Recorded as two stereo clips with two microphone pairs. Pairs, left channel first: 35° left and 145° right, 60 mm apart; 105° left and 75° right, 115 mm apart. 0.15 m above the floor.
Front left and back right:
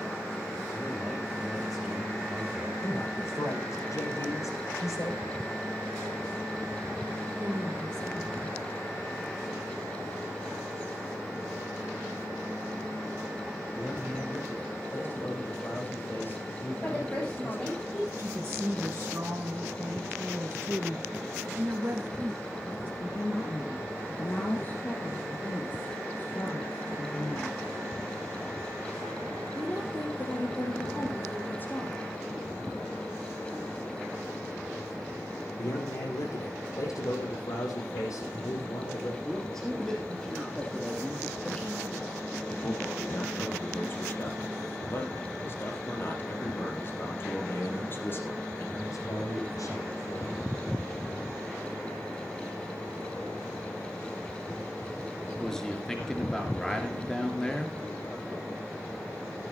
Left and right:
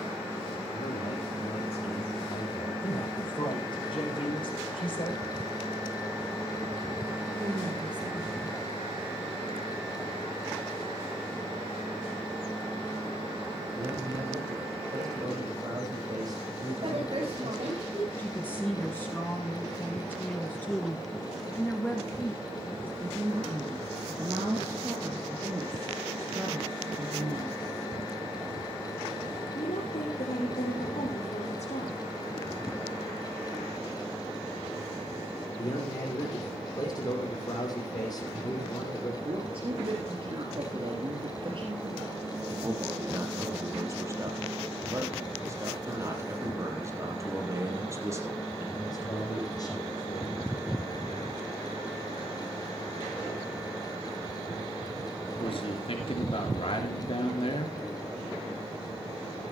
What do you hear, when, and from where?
0.7 s a man speaking: 135° left, 4 m
2.8 s a man speaking: 60° left, 8.5 m
7.4 s a woman speaking: 115° right, 3 m
13.7 s a man speaking: 20° right, 8 m
16.8 s a woman speaking: 30° right, 9.5 m
18.2 s a woman speaking: straight behind, 2 m
23.0 s a woman speaking: 15° right, 2.5 m
29.6 s a woman speaking: 95° left, 5.5 m
35.6 s a man speaking: 50° left, 6 m
39.2 s a man speaking: 45° right, 3.5 m
42.5 s a man speaking: 10° right, 4 m
48.8 s a man speaking: 50° left, 8 m
55.4 s a man speaking: 120° left, 3 m